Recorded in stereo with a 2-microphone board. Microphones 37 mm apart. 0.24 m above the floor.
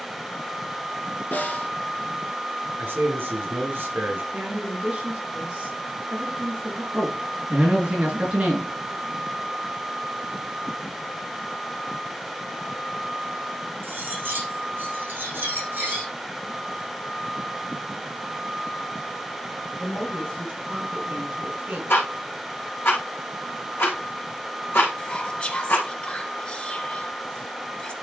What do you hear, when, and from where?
1.3 s a snare drum: 50° left (ahead or behind), 1.9 m
2.8 s a man speaking: 60° right (ahead or behind), 4 m
4.3 s a woman speaking: 25° right (ahead or behind), 4 m
6.9 s a man speaking: 30° right (ahead or behind), 4 m
13.8 s cutlery clinking: 60° right (ahead or behind), 6.5 m
19.8 s a woman speaking: 60° right (ahead or behind), 5.5 m
21.9 s ticking: 90° left, 2.5 m
25.0 s whispering: 35° left (ahead or behind), 2 m